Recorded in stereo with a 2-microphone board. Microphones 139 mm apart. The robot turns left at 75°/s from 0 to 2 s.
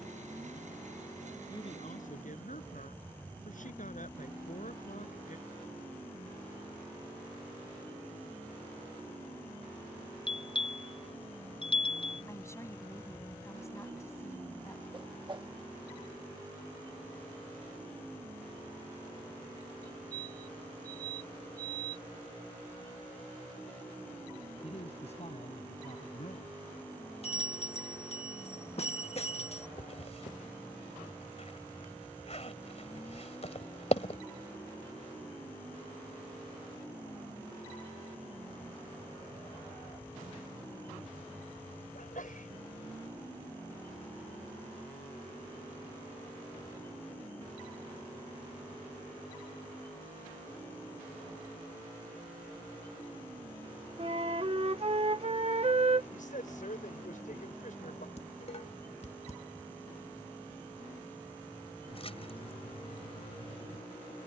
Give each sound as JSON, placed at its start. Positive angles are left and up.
{"t": 1.5, "sound": "a woman speaking", "azimuth_deg": 150}
{"t": 10.3, "sound": "a bell", "side_deg": 40}
{"t": 12.3, "sound": "a woman speaking", "side_deg": 20}
{"t": 14.9, "sound": "a whoosh", "side_deg": -35}
{"t": 19.8, "sound": "a fire alarm", "side_deg": 55}
{"t": 24.6, "sound": "a man speaking", "side_deg": 50}
{"t": 27.2, "sound": "a bell", "side_deg": 50}
{"t": 29.8, "sound": "a zipper", "side_deg": 50}
{"t": 42.0, "sound": "a sneeze", "side_deg": 75}
{"t": 54.0, "sound": "a flute", "side_deg": -45}
{"t": 56.1, "sound": "a man speaking", "side_deg": 70}
{"t": 58.2, "sound": "dishes clattering", "side_deg": 50}
{"t": 61.9, "sound": "a splash", "side_deg": 45}